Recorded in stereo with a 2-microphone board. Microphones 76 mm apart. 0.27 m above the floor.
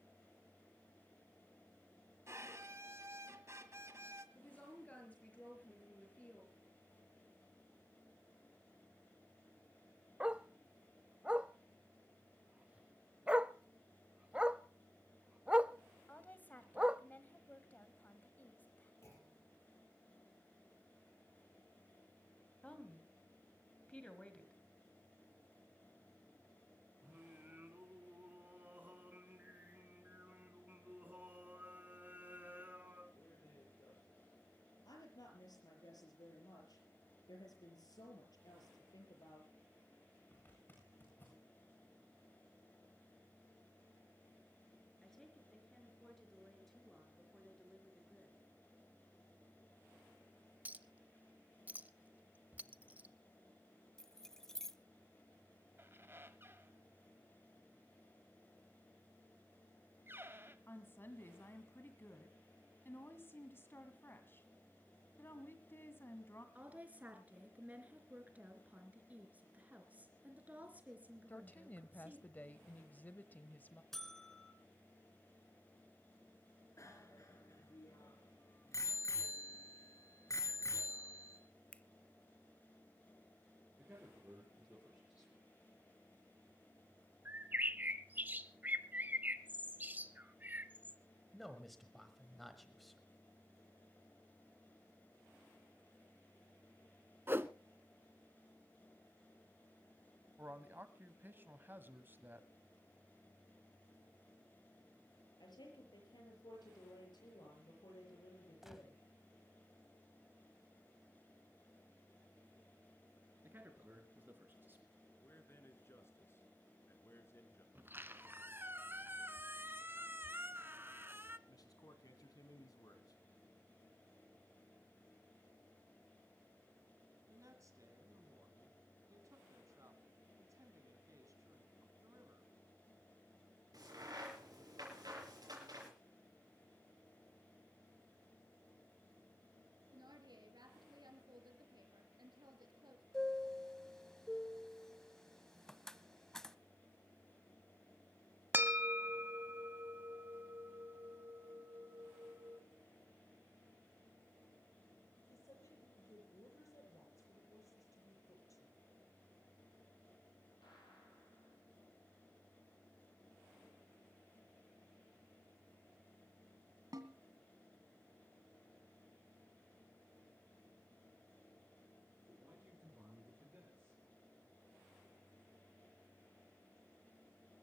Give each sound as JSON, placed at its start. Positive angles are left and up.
{"t": 2.3, "sound": "a violin", "side_deg": -40, "distance_m": 1.5}
{"t": 4.3, "sound": "a woman speaking", "side_deg": 20, "distance_m": 5.0}
{"t": 10.2, "sound": "a dog barking", "side_deg": -15, "distance_m": 0.5}
{"t": 16.1, "sound": "a woman speaking", "side_deg": 25, "distance_m": 1.6}
{"t": 19.0, "sound": "a clunk", "side_deg": 40, "distance_m": 5.5}
{"t": 22.6, "sound": "a woman speaking", "side_deg": 15, "distance_m": 1.7}
{"t": 27.0, "sound": "singing", "side_deg": -25, "distance_m": 3.5}
{"t": 33.1, "sound": "a man speaking", "side_deg": 55, "distance_m": 8.5}
{"t": 34.9, "sound": "a woman speaking", "side_deg": 60, "distance_m": 5.5}
{"t": 40.3, "sound": "a zipper", "side_deg": 30, "distance_m": 8.5}
{"t": 45.0, "sound": "a woman speaking", "side_deg": 5, "distance_m": 4.5}
{"t": 50.6, "sound": "a clink", "side_deg": -20, "distance_m": 0.6}
{"t": 54.0, "sound": "keys jangling", "side_deg": 5, "distance_m": 0.6}
{"t": 55.8, "sound": "a squeak", "side_deg": -35, "distance_m": 1.1}
{"t": 60.7, "sound": "a woman speaking", "side_deg": 30, "distance_m": 2.0}
{"t": 66.5, "sound": "a woman speaking", "side_deg": -20, "distance_m": 3.5}
{"t": 71.3, "sound": "a woman speaking", "side_deg": 25, "distance_m": 0.9}
{"t": 73.9, "sound": "a buzzer", "side_deg": 5, "distance_m": 2.5}
{"t": 76.8, "sound": "a bicycle bell", "side_deg": 45, "distance_m": 3.0}
{"t": 81.7, "sound": "a finger snap", "side_deg": 15, "distance_m": 0.7}
{"t": 83.8, "sound": "a man speaking", "side_deg": -20, "distance_m": 5.5}
{"t": 87.2, "sound": "a bird", "side_deg": -25, "distance_m": 0.9}
{"t": 91.3, "sound": "a man speaking", "side_deg": 0, "distance_m": 1.2}
{"t": 97.3, "sound": "a whoosh", "side_deg": -30, "distance_m": 0.7}
{"t": 100.4, "sound": "a man speaking", "side_deg": -30, "distance_m": 1.4}
{"t": 105.4, "sound": "a woman speaking", "side_deg": 75, "distance_m": 7.0}
{"t": 108.6, "sound": "a gunshot", "side_deg": -5, "distance_m": 0.6}
{"t": 113.4, "sound": "a man speaking", "side_deg": -30, "distance_m": 4.0}
{"t": 115.2, "sound": "a man speaking", "side_deg": 35, "distance_m": 3.0}
{"t": 117.8, "sound": "a squeak", "side_deg": -30, "distance_m": 0.8}
{"t": 121.5, "sound": "a man speaking", "side_deg": 60, "distance_m": 2.5}
{"t": 127.3, "sound": "a man speaking", "side_deg": -50, "distance_m": 3.0}
{"t": 133.7, "sound": "a crack", "side_deg": -60, "distance_m": 6.5}
{"t": 139.9, "sound": "a woman speaking", "side_deg": -70, "distance_m": 4.5}
{"t": 143.1, "sound": "a chime", "side_deg": 10, "distance_m": 0.6}
{"t": 148.5, "sound": "a bell", "side_deg": -25, "distance_m": 1.0}
{"t": 155.3, "sound": "a woman speaking", "side_deg": 45, "distance_m": 8.0}
{"t": 160.6, "sound": "a gunshot", "side_deg": 80, "distance_m": 4.0}
{"t": 166.9, "sound": "a snare drum", "side_deg": -55, "distance_m": 2.5}
{"t": 172.3, "sound": "a man speaking", "side_deg": -30, "distance_m": 5.5}